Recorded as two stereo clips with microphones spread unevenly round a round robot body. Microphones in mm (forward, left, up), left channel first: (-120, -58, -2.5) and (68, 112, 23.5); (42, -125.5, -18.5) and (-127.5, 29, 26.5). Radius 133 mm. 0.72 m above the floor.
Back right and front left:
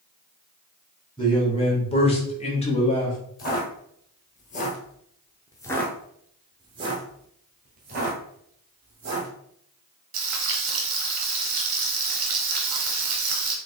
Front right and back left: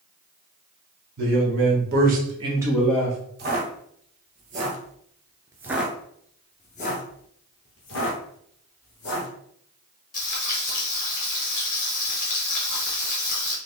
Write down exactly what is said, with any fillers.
The young man burst into a laugh.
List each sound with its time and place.
1.2 s a man speaking: 155° left, 1.7 m; by 3.2 s 90° right, 1.1 m
3.4 s footsteps: 170° left, 1.5 m; by 9.3 s 5° right, 1.8 m
10.1 s frying: 20° left, 1.0 m